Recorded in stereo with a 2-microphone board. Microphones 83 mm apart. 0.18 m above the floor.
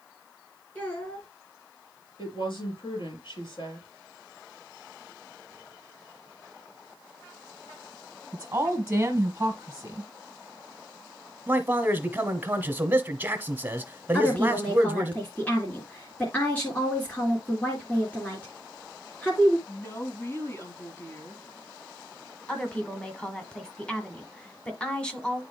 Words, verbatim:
It was imprudent, she said. It's all damn hypocrisy. My father has become unconscious, so Mister Jackson says that his last words were to place the avenue, but I shall always call it the White Way of Delight. Have you... No, really, Uncle dear. Other people may call that place the avenue, but I shall all...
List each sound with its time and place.
0.8 s a child speaking: 20° left (ahead or behind), 3.5 m
2.2 s a woman speaking: 65° left (ahead or behind), 4 m
8.3 s a woman speaking: 20° right (ahead or behind), 1.4 m
11.5 s a man speaking: 20° right (ahead or behind), 1.1 m
14.1 s a woman speaking: 20° left (ahead or behind), 2.5 m
19.7 s a woman speaking: 30° left (ahead or behind), 1.7 m
22.5 s a woman speaking: 10° left (ahead or behind), 1.4 m